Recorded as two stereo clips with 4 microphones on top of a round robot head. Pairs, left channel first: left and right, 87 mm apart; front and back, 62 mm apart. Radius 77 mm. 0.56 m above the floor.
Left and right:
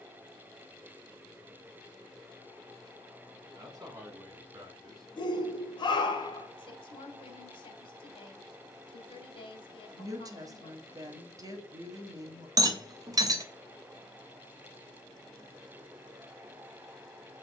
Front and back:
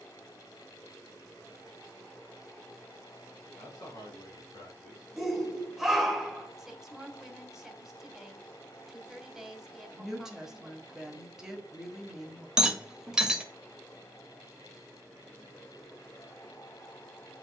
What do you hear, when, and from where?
3.5 s a man speaking: 35° right, 5.5 m; by 5.1 s 45° right, 6 m
5.2 s a shout: 95° left, 2.5 m
6.6 s a woman speaking: 100° left, 2 m
9.9 s a woman speaking: 100° right, 1.4 m
12.6 s a rattle: 100° right, 1.2 m